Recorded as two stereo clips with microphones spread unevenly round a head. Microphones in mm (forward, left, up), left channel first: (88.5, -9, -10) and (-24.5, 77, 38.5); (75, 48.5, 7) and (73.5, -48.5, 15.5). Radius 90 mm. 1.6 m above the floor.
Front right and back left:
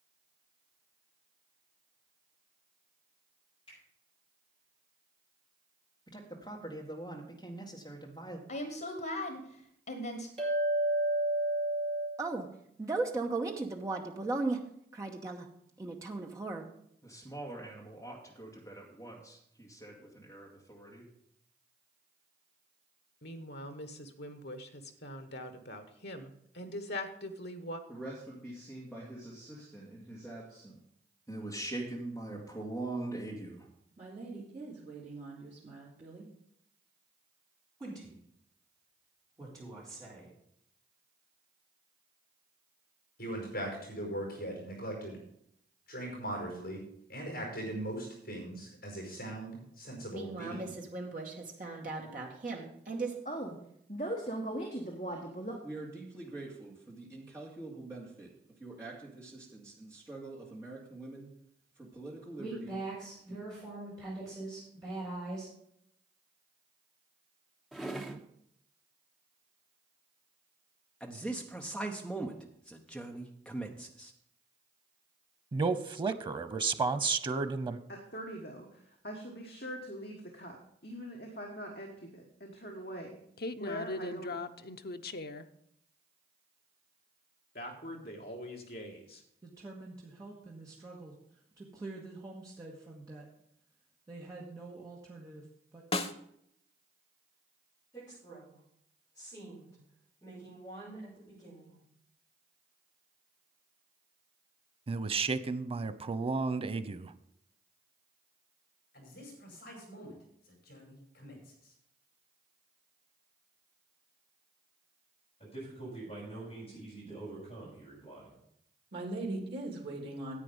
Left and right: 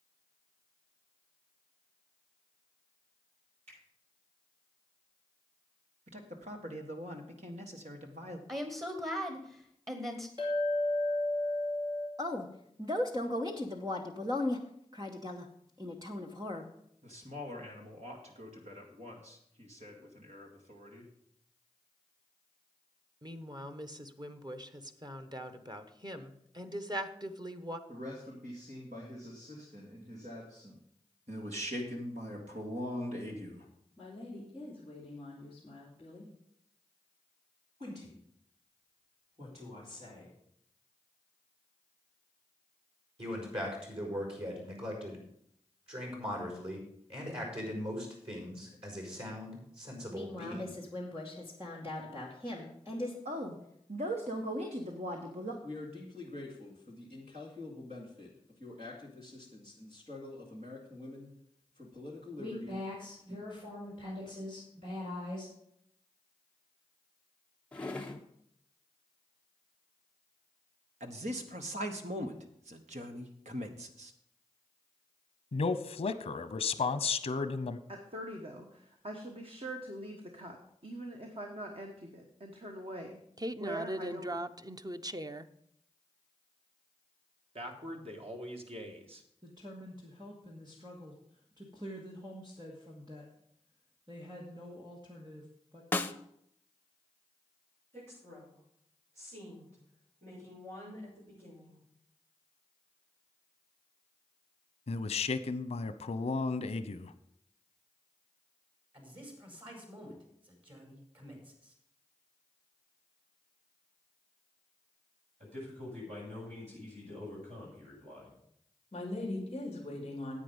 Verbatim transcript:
Protect the property of the one, it became necessary to violate. I am so glad. And then... Oh, those don't go into the Bois de Boulogne, cried Adela, in a tone of horror. The smaller animal ought to go to bed at once, he said with an air of authority. Meanwhile, Missus Wimbush has found out about him and is actively what the rest would be seen by his assistant in his absence. And it was shaken by a prolonged ague. My lady is waiting on you, smiled Billy. Winty, what do I say? He went back to the work he had neglected, drank moderately, and acted in most things as a sound, sensible Meanwhile, being. Missus Wimbush has found out about him and is, oh, those don't go into the Bois de Boulogne. We are deeply grateful for the incalculable benefit of your active assistance in the struggle of American women for political liberty. Weak backs, veriform appendixes, bad eyes. At this precise moment, the journey commences. No flicker of response stirred in them. At thirty, though, I shall be sure to leave the cup, even if I've not emptied it, and turn away. Kate nodded and dropped into a chair. Backward they always gaze. Determined to help in the struggle to clear the homestead from debt. They had no alternative but... Fixed row. Seamed. Making one at the beginning. And it was shaken by a prolonged ague. At this precise moment, the journey commences. A difficulty by no means easy to overcome, he replied. My lady is waiting on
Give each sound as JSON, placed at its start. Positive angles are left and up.
{"t": 3.7, "sound": "a finger snap", "azimuth_deg": -105, "distance_m": 8.0}
{"t": 6.1, "sound": "a man speaking", "azimuth_deg": -105, "distance_m": 1.5}
{"t": 8.5, "sound": "a woman speaking", "azimuth_deg": -35, "distance_m": 1.2}
{"t": 10.4, "sound": "a clink", "azimuth_deg": -160, "distance_m": 2.5}
{"t": 12.2, "sound": "a woman speaking", "azimuth_deg": -155, "distance_m": 0.9}
{"t": 17.0, "sound": "a man speaking", "azimuth_deg": -115, "distance_m": 2.0}
{"t": 23.2, "sound": "a woman speaking", "azimuth_deg": -45, "distance_m": 1.1}
{"t": 27.9, "sound": "a man speaking", "azimuth_deg": -130, "distance_m": 2.0}
{"t": 31.3, "sound": "a man speaking", "azimuth_deg": -115, "distance_m": 2.0}
{"t": 34.0, "sound": "a woman speaking", "azimuth_deg": -170, "distance_m": 3.0}
{"t": 37.8, "sound": "a woman speaking", "azimuth_deg": -145, "distance_m": 3.5}
{"t": 43.2, "sound": "a man speaking", "azimuth_deg": -70, "distance_m": 5.0}
{"t": 50.1, "sound": "a woman speaking", "azimuth_deg": -170, "distance_m": 2.0}
{"t": 53.2, "sound": "a woman speaking", "azimuth_deg": -90, "distance_m": 1.1}
{"t": 55.6, "sound": "a man speaking", "azimuth_deg": -145, "distance_m": 2.5}
{"t": 62.4, "sound": "a woman speaking", "azimuth_deg": -145, "distance_m": 5.0}
{"t": 67.7, "sound": "a drawer", "azimuth_deg": 165, "distance_m": 0.7}
{"t": 71.0, "sound": "a man speaking", "azimuth_deg": -120, "distance_m": 0.9}
{"t": 75.5, "sound": "a man speaking", "azimuth_deg": 80, "distance_m": 0.7}
{"t": 77.9, "sound": "a woman speaking", "azimuth_deg": -70, "distance_m": 1.2}
{"t": 83.4, "sound": "a woman speaking", "azimuth_deg": -40, "distance_m": 0.6}
{"t": 87.5, "sound": "a man speaking", "azimuth_deg": -75, "distance_m": 1.7}
{"t": 89.4, "sound": "a woman speaking", "azimuth_deg": -155, "distance_m": 1.3}
{"t": 95.9, "sound": "a snare drum", "azimuth_deg": 15, "distance_m": 0.7}
{"t": 97.9, "sound": "a woman speaking", "azimuth_deg": -115, "distance_m": 7.0}
{"t": 104.9, "sound": "a man speaking", "azimuth_deg": 85, "distance_m": 0.8}
{"t": 108.9, "sound": "a man speaking", "azimuth_deg": -60, "distance_m": 5.0}
{"t": 115.4, "sound": "a man speaking", "azimuth_deg": -100, "distance_m": 6.5}
{"t": 118.9, "sound": "a woman speaking", "azimuth_deg": 150, "distance_m": 2.5}